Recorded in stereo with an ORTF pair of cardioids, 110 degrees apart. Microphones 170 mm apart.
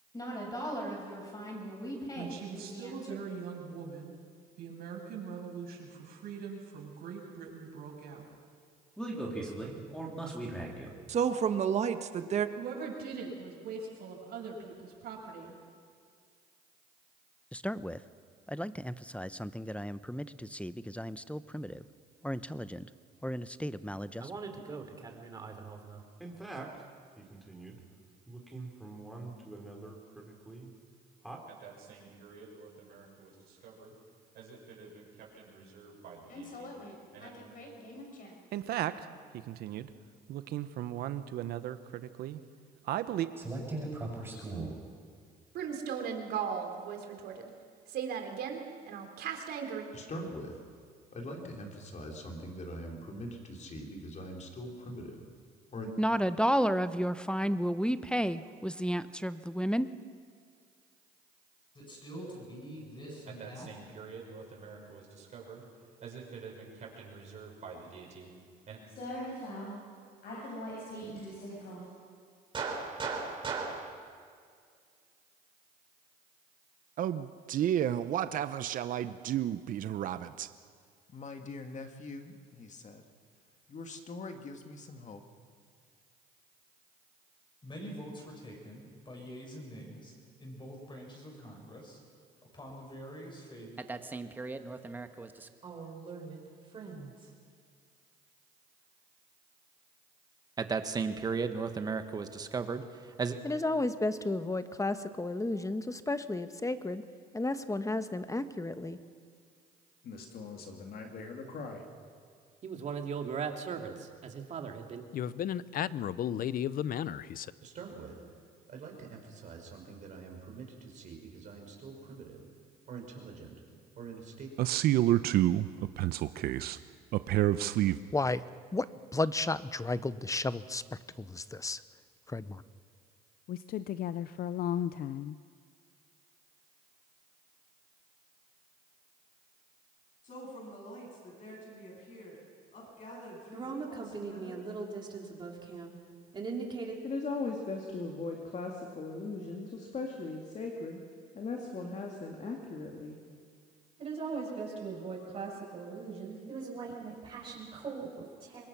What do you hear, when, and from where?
0.1 s a woman speaking: 20° left, 7.5 m
2.1 s a woman speaking: 65° right, 7.5 m
9.0 s a man speaking: 5° left, 3.5 m
11.1 s a woman speaking: 40° right, 1.5 m
12.6 s a woman speaking: 65° right, 8 m
17.5 s a man speaking: 5° left, 0.7 m
24.2 s a man speaking: 20° right, 3.5 m
26.2 s a man speaking: straight ahead, 4 m
31.5 s a man speaking: 70° right, 7 m
36.3 s a woman speaking: 55° left, 6 m
38.5 s a man speaking: 70° right, 1.2 m
43.4 s a man speaking: 15° right, 7 m
45.5 s a woman speaking: 70° right, 3.5 m
49.9 s a man speaking: 45° left, 4 m
56.0 s a woman speaking: 5° left, 0.8 m
61.8 s a man speaking: 30° left, 9.5 m
63.3 s a man speaking: 45° right, 6.5 m
68.9 s a woman speaking: 65° left, 7 m
72.5 s a gunshot: 30° right, 4.5 m
77.0 s a man speaking: 55° right, 0.8 m
81.1 s a man speaking: 45° left, 2 m
87.6 s a man speaking: 30° left, 7.5 m
93.8 s a man speaking: 10° right, 1.6 m
95.6 s a woman speaking: 30° right, 4.5 m
100.6 s a man speaking: 25° right, 1.6 m
103.4 s a woman speaking: 20° left, 1.1 m
110.0 s a man speaking: 65° left, 2.5 m
112.6 s a man speaking: 45° right, 2.5 m
115.1 s a man speaking: 60° left, 0.7 m
117.6 s a man speaking: 45° right, 5.5 m
124.6 s a man speaking: 70° right, 0.7 m
128.1 s a man speaking: 20° left, 0.7 m
133.5 s a woman speaking: 60° left, 0.5 m
140.2 s a woman speaking: 45° left, 10 m
143.5 s a woman speaking: 25° right, 4 m
147.0 s a woman speaking: 45° left, 2 m
154.0 s a woman speaking: 40° right, 7 m
156.5 s a woman speaking: 35° right, 5 m